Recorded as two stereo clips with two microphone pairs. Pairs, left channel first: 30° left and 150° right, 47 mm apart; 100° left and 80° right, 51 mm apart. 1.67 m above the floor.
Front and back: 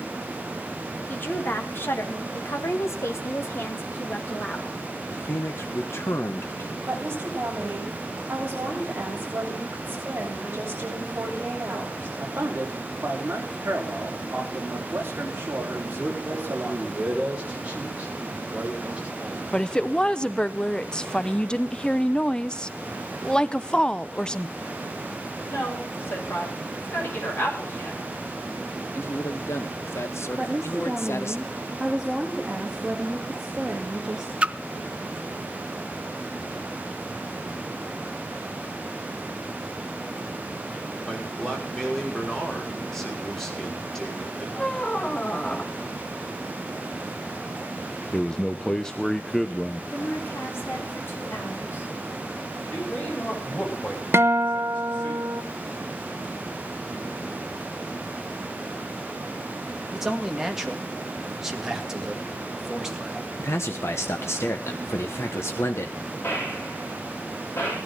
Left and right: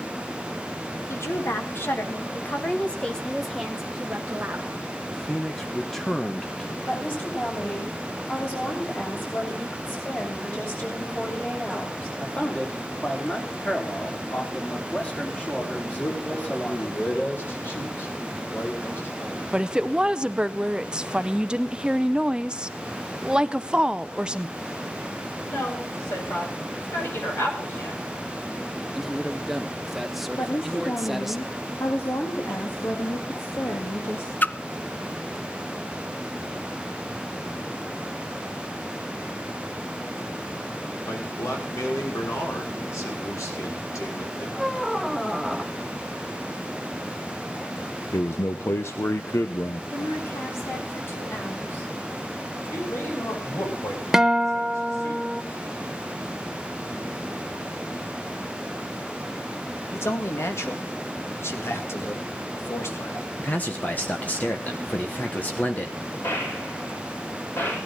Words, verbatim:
He drew back, shuddering, recovering his face in his hands, he wept aloud. Phoenix returned. But Mister Galbraith, I was wanting to ask whether you could spare me just during forty-eight hours. I found it by the ninth parallel off the northwestern shore of Zurich. But if it was a burglar, it's funny you didn't hear any noise. Like a fall or some... No, said Trot. It's got to get her out of here. Into a little demo. That's sort but of inward satisfaction. I was wanting to ask whether you could spare me just... Like blackmailing Bernard, said Wolfskin indignantly. Ah. There was no place where he could run. He may not look like it's only natural. She laughed a little, forced laugh. The passers-by stopped to stare at them, for the effect was splendid.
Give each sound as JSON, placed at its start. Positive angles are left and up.
{"t": 1.1, "sound": "a woman speaking", "azimuth_deg": 75, "distance_m": 2.5}
{"t": 5.1, "sound": "a man speaking", "azimuth_deg": 20, "distance_m": 1.1}
{"t": 6.9, "sound": "a woman speaking", "azimuth_deg": 160, "distance_m": 7.5}
{"t": 12.2, "sound": "a man speaking", "azimuth_deg": 160, "distance_m": 4.5}
{"t": 15.7, "sound": "a man speaking", "azimuth_deg": 145, "distance_m": 5.0}
{"t": 19.5, "sound": "a woman speaking", "azimuth_deg": -25, "distance_m": 0.6}
{"t": 25.5, "sound": "a woman speaking", "azimuth_deg": 70, "distance_m": 7.0}
{"t": 28.9, "sound": "a man speaking", "azimuth_deg": 5, "distance_m": 0.8}
{"t": 30.4, "sound": "a woman speaking", "azimuth_deg": 135, "distance_m": 2.0}
{"t": 34.4, "sound": "a splash", "azimuth_deg": 145, "distance_m": 0.6}
{"t": 41.1, "sound": "a man speaking", "azimuth_deg": 110, "distance_m": 5.5}
{"t": 44.5, "sound": "a squeak", "azimuth_deg": 10, "distance_m": 0.7}
{"t": 48.1, "sound": "a man speaking", "azimuth_deg": 105, "distance_m": 0.8}
{"t": 49.9, "sound": "a woman speaking", "azimuth_deg": 70, "distance_m": 4.0}
{"t": 52.7, "sound": "a man speaking", "azimuth_deg": 85, "distance_m": 8.0}
{"t": 54.1, "sound": "a guitar", "azimuth_deg": -160, "distance_m": 0.8}
{"t": 59.9, "sound": "a man speaking", "azimuth_deg": 130, "distance_m": 1.9}
{"t": 63.4, "sound": "a man speaking", "azimuth_deg": 45, "distance_m": 1.3}
{"t": 66.2, "sound": "a gunshot", "azimuth_deg": 70, "distance_m": 7.5}